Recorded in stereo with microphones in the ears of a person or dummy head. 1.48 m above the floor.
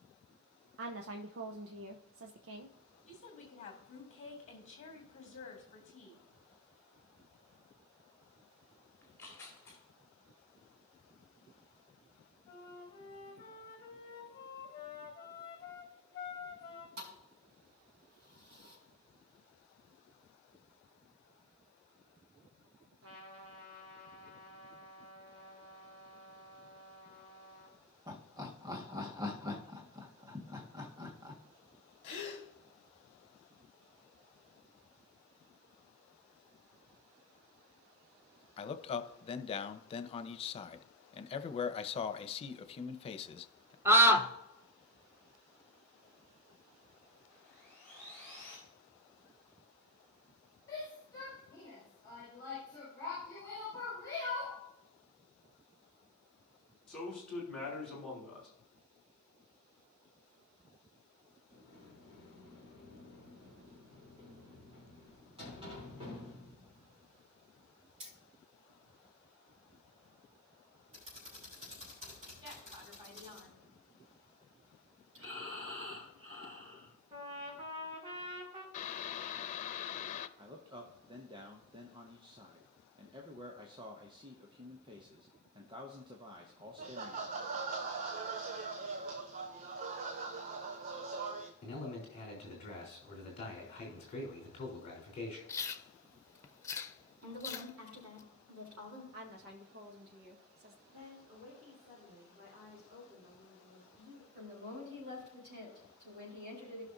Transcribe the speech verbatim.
And that I'm beholden to you, says the king. You said we could have fruitcake and cherry preserves for tea. I looked up, then down, then on each side, and everywhere I saw a sea of human faces. Ah! Mister Penis, I'd like to wrap you in a burrito! So stood matters among us. Then down, then on each side, and everywhere I saw a sea of human faces, and thousands of eyes all staring at me. An element added to the dress or to the diet heightens greatly the total gratification. And the woman, after that, lived all the... And that I'm beholden to you, says the... Then, awaking suddenly, my eyes opened on one of the most beautiful... From the moment he left the tent to when he entered it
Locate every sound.
0.8 s a woman speaking: 70° right (ahead or behind), 0.7 m
3.1 s a woman speaking: 40° left (ahead or behind), 2.5 m
9.0 s tearing paper: 15° left (ahead or behind), 4 m
12.5 s a flute: 25° left (ahead or behind), 4 m
17.0 s a thud: 70° right (ahead or behind), 4 m
23.0 s a trumpet: 65° right (ahead or behind), 2.5 m
28.1 s laughter: 20° right (ahead or behind), 1.7 m
32.0 s a gasp: 30° left (ahead or behind), 1.7 m
38.6 s a man speaking: 30° left (ahead or behind), 0.9 m
43.9 s a scream: 15° right (ahead or behind), 1.0 m
47.3 s sawing: 10° left (ahead or behind), 5 m
50.7 s a shout: 20° left (ahead or behind), 5.5 m
56.9 s a man speaking: 5° left (ahead or behind), 4 m
61.5 s a sliding door: 30° right (ahead or behind), 3.5 m
68.0 s keys jangling: 30° right (ahead or behind), 0.8 m
70.9 s typing on a keyboard: 40° right (ahead or behind), 4.5 m
72.4 s a woman speaking: 25° right (ahead or behind), 5.5 m
75.2 s breathing: 70° right (ahead or behind), 4 m
77.1 s a trumpet: 30° right (ahead or behind), 1.3 m
78.7 s boiling: 40° left (ahead or behind), 0.8 m
80.4 s a man speaking: 25° right (ahead or behind), 0.7 m
86.8 s laughter: 45° right (ahead or behind), 0.5 m
91.6 s a man speaking: 35° left (ahead or behind), 4 m
95.5 s chewing: 15° left (ahead or behind), 0.9 m
97.2 s a woman speaking: 85° right, 4 m
99.1 s a woman speaking: 65° right (ahead or behind), 1.6 m
100.9 s a woman speaking: 25° right (ahead or behind), 4 m
104.3 s a woman speaking: 60° right (ahead or behind), 4 m